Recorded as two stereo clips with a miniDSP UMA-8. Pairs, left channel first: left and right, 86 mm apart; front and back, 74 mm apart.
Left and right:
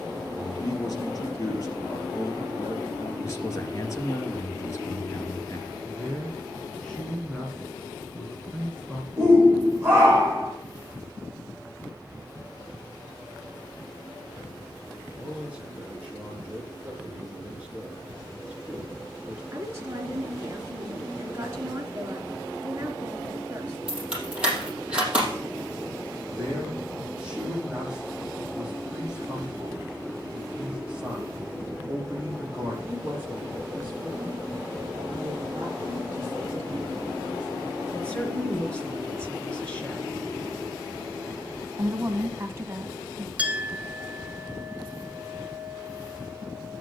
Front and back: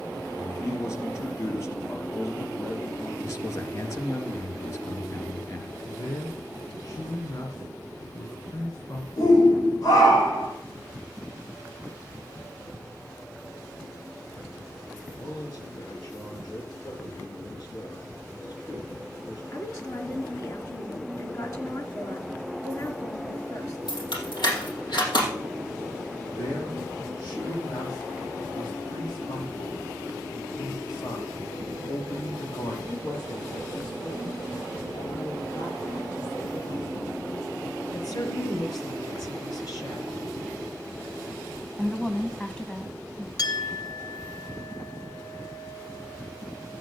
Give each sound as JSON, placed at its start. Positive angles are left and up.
{"t": 0.3, "sound": "a man speaking", "azimuth_deg": 45, "distance_m": 4.0}
{"t": 3.2, "sound": "a man speaking", "azimuth_deg": 40, "distance_m": 3.0}
{"t": 5.9, "sound": "a man speaking", "azimuth_deg": 10, "distance_m": 2.0}
{"t": 9.2, "sound": "a shout", "azimuth_deg": -25, "distance_m": 8.0}
{"t": 15.2, "sound": "a man speaking", "azimuth_deg": -15, "distance_m": 4.0}
{"t": 19.5, "sound": "a woman speaking", "azimuth_deg": -35, "distance_m": 3.0}
{"t": 23.9, "sound": "keys jangling", "azimuth_deg": -15, "distance_m": 4.5}
{"t": 26.2, "sound": "a man speaking", "azimuth_deg": -15, "distance_m": 7.0}
{"t": 32.9, "sound": "a woman speaking", "azimuth_deg": -20, "distance_m": 6.0}
{"t": 37.9, "sound": "a woman speaking", "azimuth_deg": 15, "distance_m": 3.5}
{"t": 41.8, "sound": "a woman speaking", "azimuth_deg": -70, "distance_m": 1.2}
{"t": 43.4, "sound": "a clink", "azimuth_deg": -20, "distance_m": 1.6}